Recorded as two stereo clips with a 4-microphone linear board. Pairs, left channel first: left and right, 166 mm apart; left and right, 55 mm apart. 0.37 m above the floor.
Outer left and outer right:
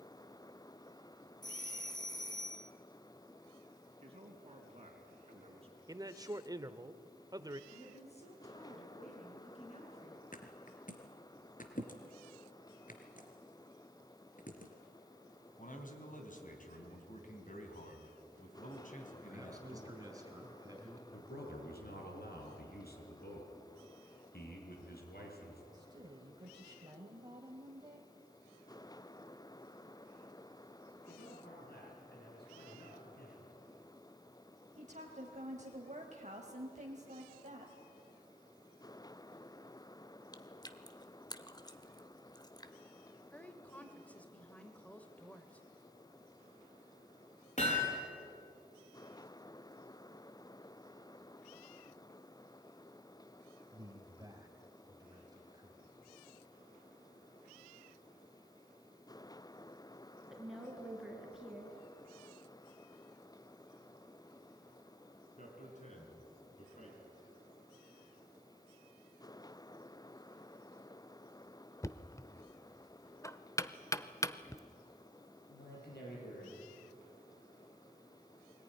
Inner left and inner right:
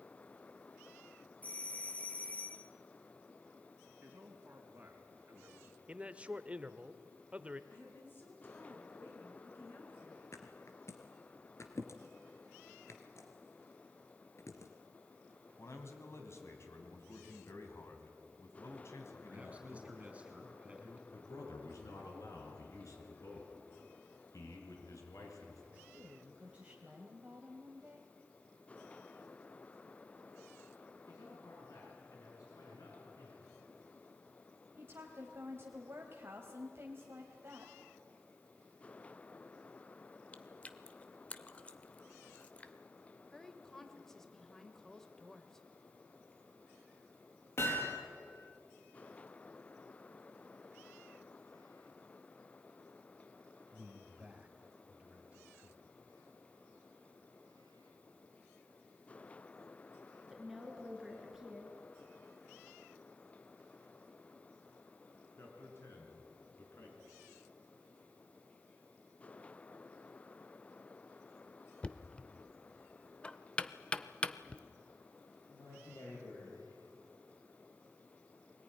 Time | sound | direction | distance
1.4 | a doorbell | 25° left (ahead or behind) | 1.3 m
4.0 | a man speaking | 35° right (ahead or behind) | 4 m
5.9 | a man speaking | 20° right (ahead or behind) | 0.9 m
7.7 | a woman speaking | 40° left (ahead or behind) | 6 m
10.3 | a thud | 55° left (ahead or behind) | 2.5 m
15.6 | a man speaking | 50° left (ahead or behind) | 3.5 m
19.2 | a man speaking | 20° right (ahead or behind) | 5 m
21.1 | a man speaking | 70° left (ahead or behind) | 5 m
25.7 | a woman speaking | 25° right (ahead or behind) | 1.8 m
31.1 | a man speaking | 75° left (ahead or behind) | 5.5 m
34.8 | a woman speaking | 45° right (ahead or behind) | 2 m
40.3 | chewing | 25° left (ahead or behind) | 1.1 m
43.3 | a woman speaking | 10° left (ahead or behind) | 1.8 m
47.6 | hammering | 45° left (ahead or behind) | 6.5 m
53.7 | a man speaking | 25° right (ahead or behind) | 3 m
60.3 | a woman speaking | 5° right (ahead or behind) | 4.5 m
65.4 | a man speaking | 45° left (ahead or behind) | 5.5 m
71.8 | knocking | 20° left (ahead or behind) | 0.7 m
75.5 | a man speaking | 85° left | 9 m